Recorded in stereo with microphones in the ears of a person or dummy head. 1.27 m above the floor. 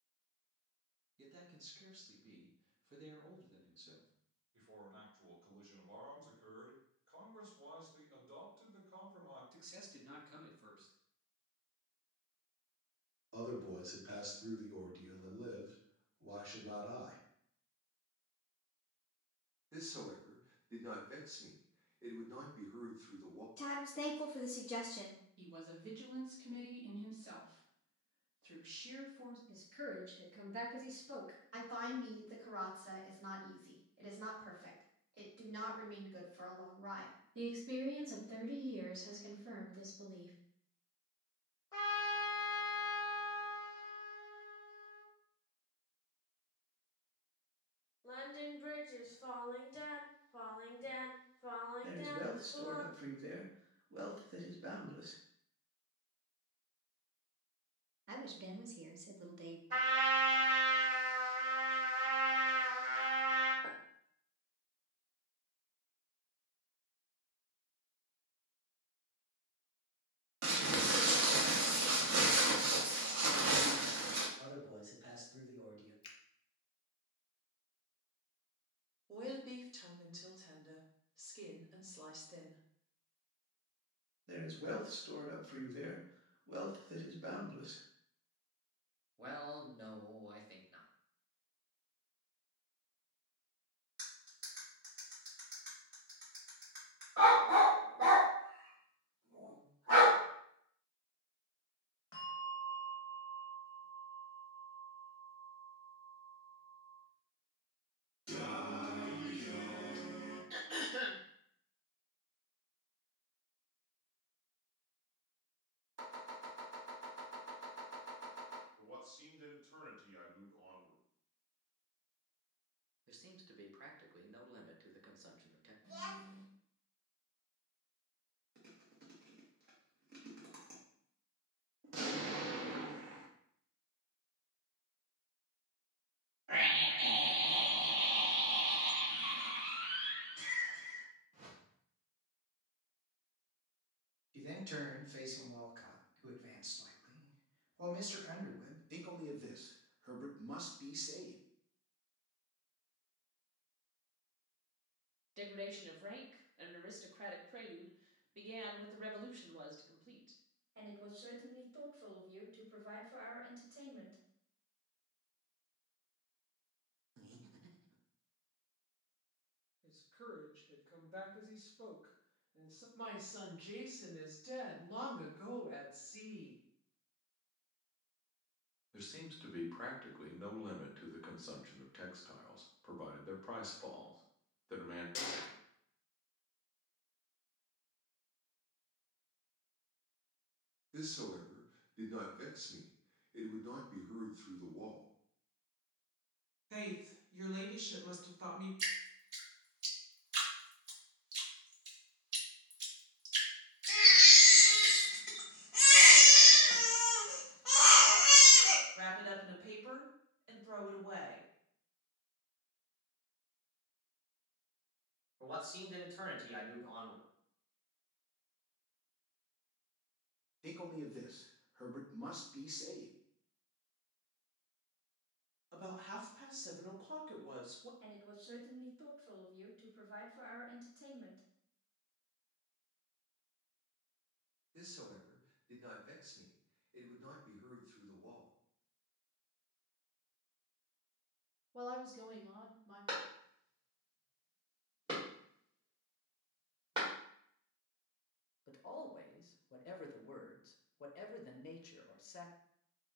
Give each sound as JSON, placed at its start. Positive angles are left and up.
{"t": 1.2, "sound": "a man speaking", "side_deg": -70, "distance_m": 1.5}
{"t": 4.5, "sound": "a man speaking", "side_deg": -70, "distance_m": 1.4}
{"t": 9.5, "sound": "a man speaking", "side_deg": -55, "distance_m": 1.0}
{"t": 13.3, "sound": "a man speaking", "side_deg": -65, "distance_m": 1.6}
{"t": 19.7, "sound": "a man speaking", "side_deg": -5, "distance_m": 0.8}
{"t": 23.6, "sound": "a woman speaking", "side_deg": 25, "distance_m": 1.0}
{"t": 25.4, "sound": "a woman speaking", "side_deg": -70, "distance_m": 1.0}
{"t": 29.5, "sound": "a woman speaking", "side_deg": -65, "distance_m": 1.5}
{"t": 31.5, "sound": "a woman speaking", "side_deg": -50, "distance_m": 1.5}
{"t": 37.4, "sound": "a woman speaking", "side_deg": -65, "distance_m": 1.1}
{"t": 41.7, "sound": "a trumpet", "side_deg": 20, "distance_m": 0.7}
{"t": 48.0, "sound": "singing", "side_deg": 15, "distance_m": 0.7}
{"t": 51.8, "sound": "a man speaking", "side_deg": -60, "distance_m": 1.1}
{"t": 58.1, "sound": "a woman speaking", "side_deg": -65, "distance_m": 0.7}
{"t": 59.7, "sound": "a trumpet", "side_deg": -50, "distance_m": 1.7}
{"t": 63.6, "sound": "a clink", "side_deg": -30, "distance_m": 0.8}
{"t": 70.4, "sound": "crumpling", "side_deg": -75, "distance_m": 0.6}
{"t": 74.4, "sound": "a man speaking", "side_deg": -50, "distance_m": 1.6}
{"t": 76.0, "sound": "a finger snap", "side_deg": 20, "distance_m": 0.5}
{"t": 79.1, "sound": "a woman speaking", "side_deg": -25, "distance_m": 0.6}
{"t": 84.3, "sound": "a man speaking", "side_deg": -75, "distance_m": 1.2}
{"t": 89.2, "sound": "a man speaking", "side_deg": -25, "distance_m": 0.7}
{"t": 94.0, "sound": "cutlery clinking", "side_deg": -45, "distance_m": 1.5}
{"t": 97.2, "sound": "a dog barking", "side_deg": -60, "distance_m": 1.4}
{"t": 102.1, "sound": "a bell", "side_deg": 35, "distance_m": 0.6}
{"t": 108.3, "sound": "singing", "side_deg": -20, "distance_m": 1.1}
{"t": 110.5, "sound": "throat clearing", "side_deg": -30, "distance_m": 0.9}
{"t": 116.0, "sound": "chopping", "side_deg": -65, "distance_m": 1.7}
{"t": 118.8, "sound": "a man speaking", "side_deg": -55, "distance_m": 1.6}
{"t": 123.1, "sound": "a man speaking", "side_deg": -75, "distance_m": 0.8}
{"t": 125.8, "sound": "a child speaking", "side_deg": -55, "distance_m": 1.7}
{"t": 128.6, "sound": "chewing", "side_deg": -45, "distance_m": 0.9}
{"t": 131.8, "sound": "an explosion", "side_deg": -60, "distance_m": 0.6}
{"t": 136.5, "sound": "a scream", "side_deg": -70, "distance_m": 1.5}
{"t": 141.3, "sound": "a whoosh", "side_deg": -30, "distance_m": 0.5}
{"t": 144.3, "sound": "a man speaking", "side_deg": -65, "distance_m": 1.5}
{"t": 148.9, "sound": "a man speaking", "side_deg": -65, "distance_m": 1.0}
{"t": 155.4, "sound": "a woman speaking", "side_deg": -30, "distance_m": 0.6}
{"t": 160.8, "sound": "a woman speaking", "side_deg": -55, "distance_m": 1.7}
{"t": 167.2, "sound": "breathing", "side_deg": -75, "distance_m": 0.5}
{"t": 169.8, "sound": "a woman speaking", "side_deg": -40, "distance_m": 1.0}
{"t": 172.9, "sound": "a woman speaking", "side_deg": -50, "distance_m": 1.4}
{"t": 178.9, "sound": "a man speaking", "side_deg": 10, "distance_m": 0.9}
{"t": 185.2, "sound": "a gunshot", "side_deg": 40, "distance_m": 0.5}
{"t": 190.9, "sound": "a man speaking", "side_deg": -60, "distance_m": 1.1}
{"t": 196.7, "sound": "a woman speaking", "side_deg": -65, "distance_m": 1.3}
{"t": 198.8, "sound": "dripping", "side_deg": -75, "distance_m": 1.1}
{"t": 203.9, "sound": "a baby crying", "side_deg": 10, "distance_m": 1.2}
{"t": 208.9, "sound": "a woman speaking", "side_deg": -55, "distance_m": 1.7}
{"t": 215.4, "sound": "a man speaking", "side_deg": -60, "distance_m": 1.7}
{"t": 220.6, "sound": "a man speaking", "side_deg": 5, "distance_m": 0.7}
{"t": 225.7, "sound": "a woman speaking", "side_deg": -40, "distance_m": 0.8}
{"t": 228.0, "sound": "a woman speaking", "side_deg": -65, "distance_m": 1.6}
{"t": 234.7, "sound": "a man speaking", "side_deg": -55, "distance_m": 1.4}
{"t": 241.7, "sound": "a woman speaking", "side_deg": -50, "distance_m": 1.3}
{"t": 243.1, "sound": "a clap", "side_deg": -15, "distance_m": 1.1}
{"t": 248.7, "sound": "a man speaking", "side_deg": 45, "distance_m": 0.5}